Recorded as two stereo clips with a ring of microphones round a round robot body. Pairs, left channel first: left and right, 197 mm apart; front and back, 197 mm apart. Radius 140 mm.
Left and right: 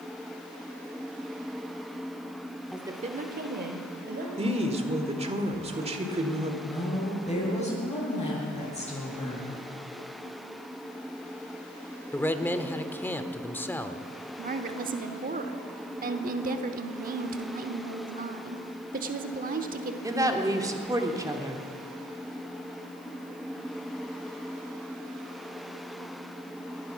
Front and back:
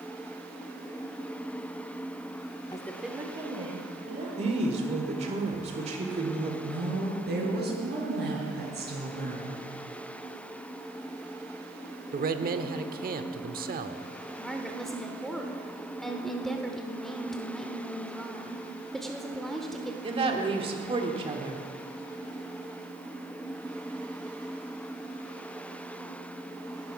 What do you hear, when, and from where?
2.7 s a woman speaking: 5° left, 0.7 m; by 4.3 s 120° right, 2.5 m
4.4 s a woman speaking: 135° right, 1.7 m
6.6 s a woman speaking: 145° left, 7 m
12.1 s a man speaking: 165° left, 1.0 m
14.4 s a woman speaking: 90° right, 1.1 m
20.0 s a woman speaking: 145° right, 1.5 m